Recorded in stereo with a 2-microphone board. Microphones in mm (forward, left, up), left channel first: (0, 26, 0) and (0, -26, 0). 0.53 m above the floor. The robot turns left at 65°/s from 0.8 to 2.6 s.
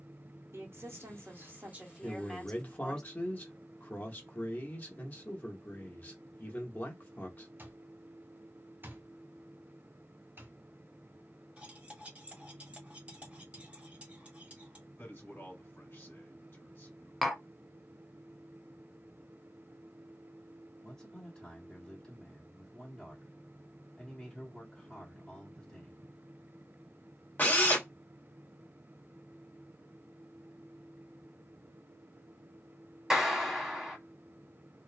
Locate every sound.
0.5 s a woman speaking: 80° right, 1.0 m; by 3.0 s 165° left, 1.0 m
2.0 s a man speaking: 130° left, 0.9 m; by 7.5 s 90° left, 0.9 m
7.6 s an alarm clock: 45° right (ahead or behind), 1.5 m
11.6 s cutlery clinking: 25° right (ahead or behind), 1.3 m
15.0 s a man speaking: 45° left (ahead or behind), 1.6 m
17.2 s tapping: centre (ahead or behind), 0.9 m
20.8 s a man speaking: 15° left (ahead or behind), 1.4 m
27.4 s a drill: 30° left (ahead or behind), 1.8 m
33.1 s a clap: 10° right (ahead or behind), 1.0 m